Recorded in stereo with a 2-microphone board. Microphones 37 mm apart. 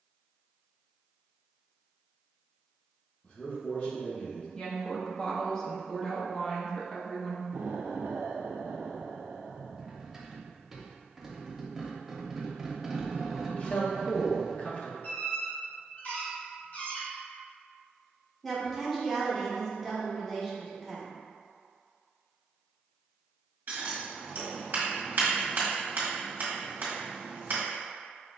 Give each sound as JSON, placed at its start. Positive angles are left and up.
{"t": 3.2, "sound": "a man speaking", "side_deg": 50, "distance_m": 1.1}
{"t": 4.5, "sound": "a woman speaking", "side_deg": 20, "distance_m": 0.9}
{"t": 7.5, "sound": "an explosion", "side_deg": -75, "distance_m": 0.7}
{"t": 9.8, "sound": "cutlery clinking", "side_deg": -10, "distance_m": 0.8}
{"t": 13.6, "sound": "a man speaking", "side_deg": 35, "distance_m": 1.1}
{"t": 15.0, "sound": "a squeak", "side_deg": 50, "distance_m": 1.6}
{"t": 18.4, "sound": "a woman speaking", "side_deg": 5, "distance_m": 1.5}
{"t": 23.7, "sound": "scissors", "side_deg": -60, "distance_m": 1.7}